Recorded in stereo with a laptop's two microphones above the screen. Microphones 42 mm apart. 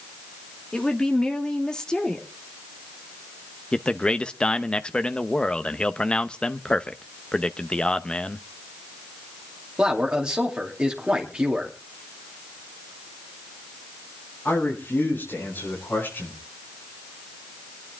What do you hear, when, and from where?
0.7 s a woman speaking: 20° left (ahead or behind), 1.6 m
3.7 s a man speaking: 25° left (ahead or behind), 0.7 m
9.8 s a man speaking: 20° right (ahead or behind), 2.5 m
14.4 s a man speaking: 60° left (ahead or behind), 6.5 m